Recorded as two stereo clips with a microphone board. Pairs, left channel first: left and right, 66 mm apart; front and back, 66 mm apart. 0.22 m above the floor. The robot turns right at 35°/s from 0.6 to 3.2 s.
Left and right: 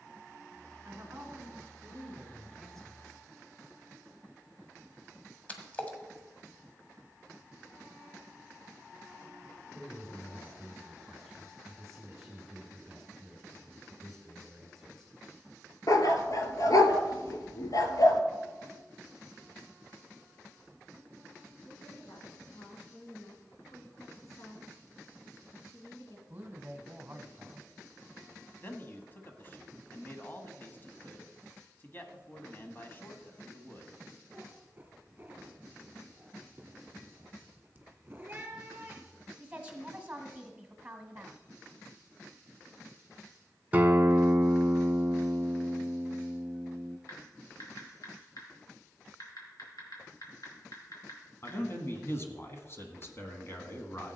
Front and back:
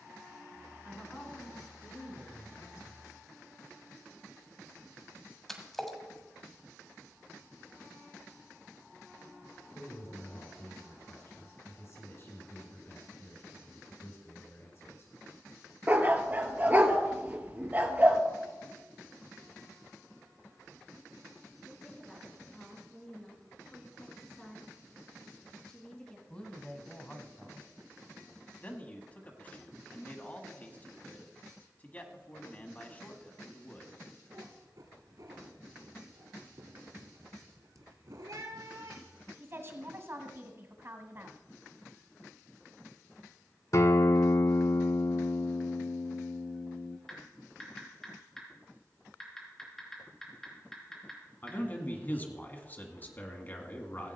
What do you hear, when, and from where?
0.8 s a man speaking: 65° right, 2.5 m; by 3.1 s 15° left, 2.5 m
5.5 s a splash: 80° left, 1.5 m
9.8 s a man speaking: 5° left, 1.8 m
15.9 s a dog barking: 115° left, 1.0 m
21.6 s a woman speaking: 75° left, 2.5 m
26.3 s a man speaking: 60° right, 1.1 m
28.6 s a man speaking: 50° left, 1.3 m
34.3 s a cat meowing: 155° right, 1.5 m
39.4 s a woman speaking: 160° right, 1.6 m
43.7 s a guitar: 25° right, 0.7 m
47.1 s typing on a keyboard: 85° left, 3.5 m
51.4 s a man speaking: 50° left, 1.5 m